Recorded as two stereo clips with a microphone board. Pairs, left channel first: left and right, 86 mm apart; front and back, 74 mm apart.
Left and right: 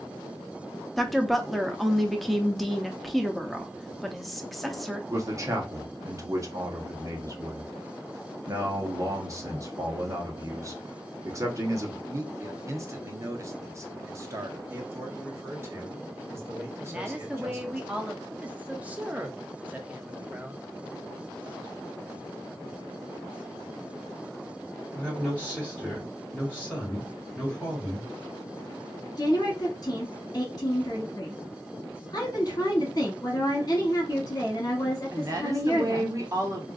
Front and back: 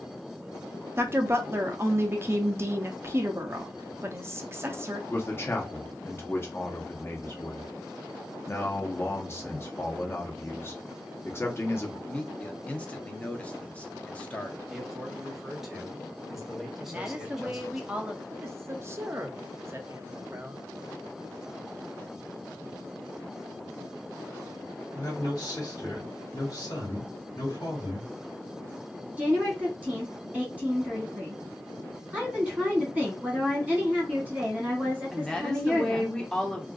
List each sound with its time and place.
1.0 s a woman speaking: straight behind, 0.6 m
5.1 s a man speaking: 50° right, 0.9 m
12.1 s a man speaking: 65° right, 0.8 m
14.7 s a man speaking: 100° right, 1.2 m
16.8 s a woman speaking: 145° right, 0.7 m
18.3 s a man speaking: 150° right, 0.7 m
24.9 s a man speaking: 15° left, 1.5 m
29.2 s a woman speaking: 110° left, 1.4 m
35.1 s a woman speaking: 75° right, 0.9 m